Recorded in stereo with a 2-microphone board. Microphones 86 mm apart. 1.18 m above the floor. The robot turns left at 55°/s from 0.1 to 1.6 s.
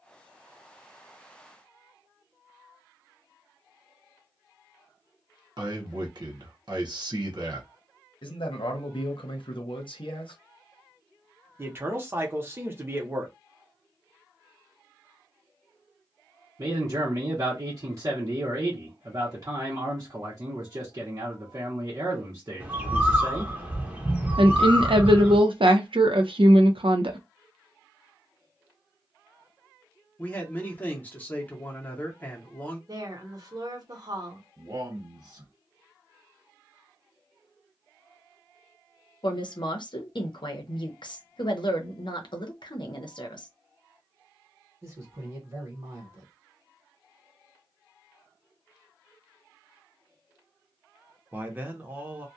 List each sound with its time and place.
5.6 s a man speaking: 60° right (ahead or behind), 1.1 m
8.2 s a man speaking: 75° left (ahead or behind), 0.8 m
11.6 s a man speaking: 25° right (ahead or behind), 0.8 m
16.6 s a man speaking: 40° right (ahead or behind), 0.9 m
22.6 s a bird: 15° right (ahead or behind), 0.8 m
24.4 s a woman speaking: 85° right, 0.6 m
30.2 s a man speaking: 20° left (ahead or behind), 0.8 m
32.9 s a woman speaking: 50° right (ahead or behind), 0.9 m
34.6 s a man speaking: 50° right (ahead or behind), 1.2 m
39.2 s a woman speaking: 60° left (ahead or behind), 0.7 m
44.8 s a man speaking: 35° right (ahead or behind), 1.1 m
51.3 s a man speaking: 20° right (ahead or behind), 0.8 m